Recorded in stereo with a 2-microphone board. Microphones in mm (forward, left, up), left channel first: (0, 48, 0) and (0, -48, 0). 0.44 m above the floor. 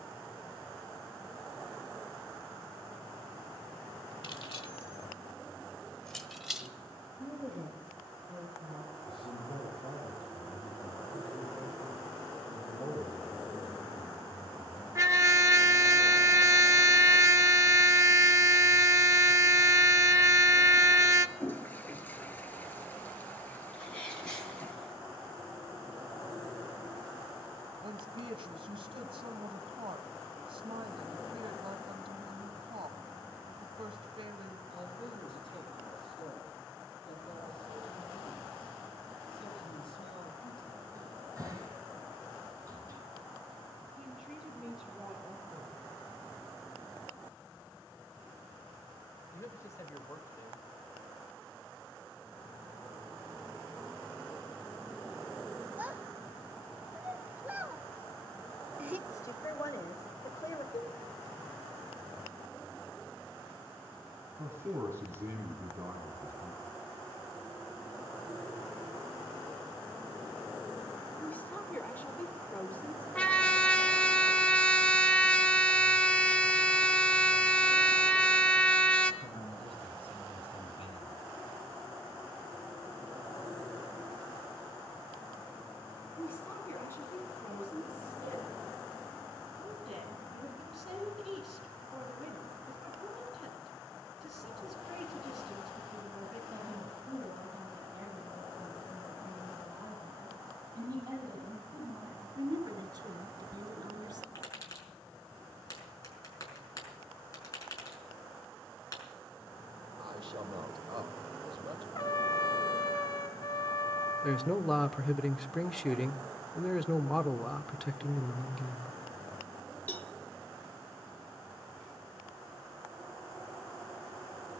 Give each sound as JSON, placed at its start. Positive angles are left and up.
{"t": 4.2, "sound": "keys jangling", "side_deg": 65, "distance_m": 1.3}
{"t": 7.2, "sound": "a woman speaking", "side_deg": -20, "distance_m": 7.5}
{"t": 9.1, "sound": "a man speaking", "side_deg": 60, "distance_m": 4.5}
{"t": 14.9, "sound": "a trumpet", "side_deg": -30, "distance_m": 0.7}
{"t": 21.4, "sound": "a toilet flushing", "side_deg": 15, "distance_m": 1.1}
{"t": 23.7, "sound": "a sneeze", "side_deg": 10, "distance_m": 5.0}
{"t": 27.8, "sound": "a woman speaking", "side_deg": -65, "distance_m": 2.0}
{"t": 34.7, "sound": "a man speaking", "side_deg": 55, "distance_m": 5.5}
{"t": 40.9, "sound": "a cupboard door", "side_deg": -35, "distance_m": 9.0}
{"t": 44.0, "sound": "a woman speaking", "side_deg": -5, "distance_m": 7.5}
{"t": 49.3, "sound": "a man speaking", "side_deg": 30, "distance_m": 1.8}
{"t": 55.8, "sound": "a child speaking", "side_deg": -15, "distance_m": 0.7}
{"t": 59.1, "sound": "a woman speaking", "side_deg": 35, "distance_m": 2.0}
{"t": 60.7, "sound": "a cowbell", "side_deg": 40, "distance_m": 6.0}
{"t": 64.4, "sound": "a man speaking", "side_deg": -25, "distance_m": 3.5}
{"t": 71.2, "sound": "a woman speaking", "side_deg": 20, "distance_m": 1.4}
{"t": 73.2, "sound": "a trumpet", "side_deg": 10, "distance_m": 1.0}
{"t": 79.2, "sound": "a man speaking", "side_deg": 75, "distance_m": 4.5}
{"t": 86.2, "sound": "a woman speaking", "side_deg": 20, "distance_m": 4.0}
{"t": 89.6, "sound": "a woman speaking", "side_deg": 0, "distance_m": 5.0}
{"t": 96.5, "sound": "a woman speaking", "side_deg": -30, "distance_m": 9.5}
{"t": 102.3, "sound": "a woman speaking", "side_deg": -40, "distance_m": 2.5}
{"t": 104.3, "sound": "tapping", "side_deg": 35, "distance_m": 5.5}
{"t": 110.0, "sound": "a man speaking", "side_deg": -55, "distance_m": 1.4}
{"t": 112.0, "sound": "a trumpet", "side_deg": 50, "distance_m": 1.5}
{"t": 114.2, "sound": "a man speaking", "side_deg": 5, "distance_m": 0.7}
{"t": 119.9, "sound": "a cowbell", "side_deg": 20, "distance_m": 1.1}